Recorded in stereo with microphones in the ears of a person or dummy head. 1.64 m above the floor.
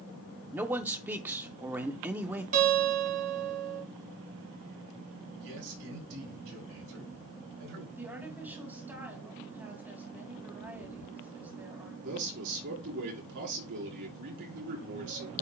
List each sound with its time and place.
0.5 s a man speaking: 15° right (ahead or behind), 0.9 m
2.5 s a guitar: 40° right (ahead or behind), 2.5 m
5.4 s a man speaking: 75° right (ahead or behind), 3.5 m
8.0 s a woman speaking: 10° right (ahead or behind), 2.5 m
12.0 s a man speaking: 65° right (ahead or behind), 4.5 m